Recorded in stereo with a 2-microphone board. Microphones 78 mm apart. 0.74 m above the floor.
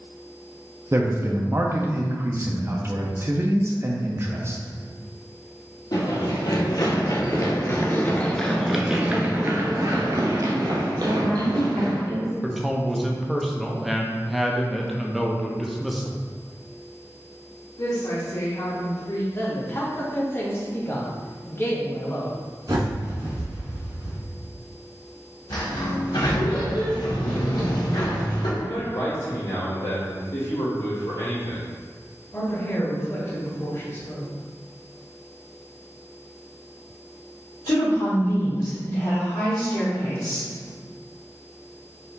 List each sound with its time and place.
0.9 s a man speaking: 35° right (ahead or behind), 0.6 m
5.9 s running footsteps: 60° left (ahead or behind), 1.6 m; by 12.0 s 60° right (ahead or behind), 1.9 m
11.0 s a woman speaking: 60° right (ahead or behind), 1.6 m
12.4 s a man speaking: centre (ahead or behind), 0.5 m
17.8 s a woman speaking: 55° left (ahead or behind), 1.7 m
19.4 s a man speaking: 30° left (ahead or behind), 1.0 m
22.7 s a bird: 70° right (ahead or behind), 1.5 m
25.5 s a sliding door: 70° left (ahead or behind), 1.1 m
28.6 s a man speaking: 70° left (ahead or behind), 1.8 m
32.3 s a woman speaking: 35° left (ahead or behind), 1.6 m
37.7 s a woman speaking: 55° left (ahead or behind), 1.9 m